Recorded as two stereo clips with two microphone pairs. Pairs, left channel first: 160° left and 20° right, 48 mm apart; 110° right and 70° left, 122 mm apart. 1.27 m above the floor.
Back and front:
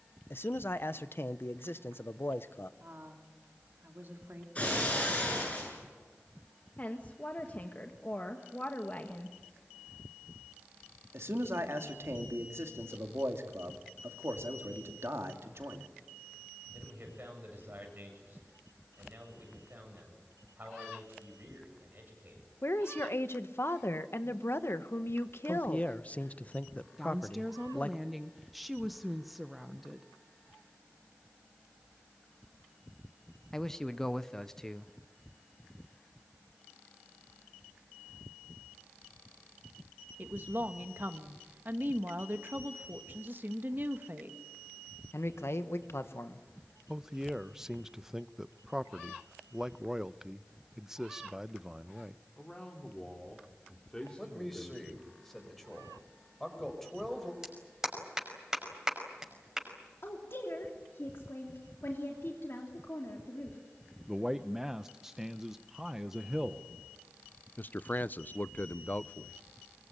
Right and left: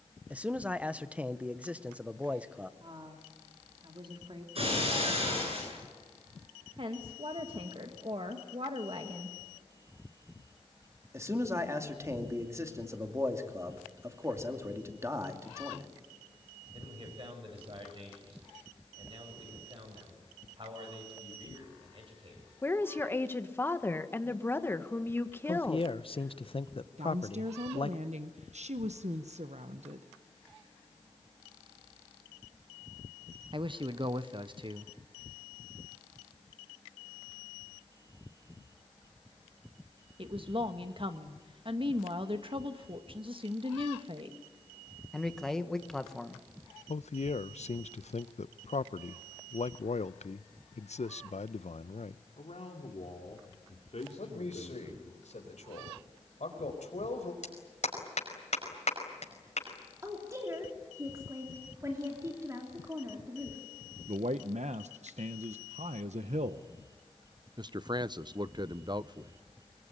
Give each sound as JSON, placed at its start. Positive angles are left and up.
{"t": 0.3, "sound": "a man speaking", "azimuth_deg": 145, "distance_m": 1.0}
{"t": 2.8, "sound": "a woman speaking", "azimuth_deg": 20, "distance_m": 2.5}
{"t": 4.5, "sound": "breaking glass", "azimuth_deg": 100, "distance_m": 10.0}
{"t": 6.8, "sound": "a woman speaking", "azimuth_deg": 110, "distance_m": 1.6}
{"t": 11.1, "sound": "a man speaking", "azimuth_deg": 0, "distance_m": 2.5}
{"t": 16.7, "sound": "a man speaking", "azimuth_deg": 30, "distance_m": 8.0}
{"t": 22.6, "sound": "a woman speaking", "azimuth_deg": 180, "distance_m": 1.3}
{"t": 25.5, "sound": "a man speaking", "azimuth_deg": -145, "distance_m": 0.8}
{"t": 27.0, "sound": "a woman speaking", "azimuth_deg": 70, "distance_m": 0.9}
{"t": 33.5, "sound": "a man speaking", "azimuth_deg": 90, "distance_m": 0.7}
{"t": 40.2, "sound": "a woman speaking", "azimuth_deg": 25, "distance_m": 1.4}
{"t": 45.1, "sound": "a man speaking", "azimuth_deg": 165, "distance_m": 1.4}
{"t": 46.9, "sound": "a man speaking", "azimuth_deg": -100, "distance_m": 0.6}
{"t": 52.4, "sound": "a man speaking", "azimuth_deg": -130, "distance_m": 2.5}
{"t": 54.2, "sound": "a man speaking", "azimuth_deg": -115, "distance_m": 4.5}
{"t": 57.4, "sound": "a clap", "azimuth_deg": -100, "distance_m": 5.5}
{"t": 60.0, "sound": "a woman speaking", "azimuth_deg": 130, "distance_m": 3.0}
{"t": 64.1, "sound": "a man speaking", "azimuth_deg": 65, "distance_m": 0.7}
{"t": 67.6, "sound": "a man speaking", "azimuth_deg": 120, "distance_m": 0.6}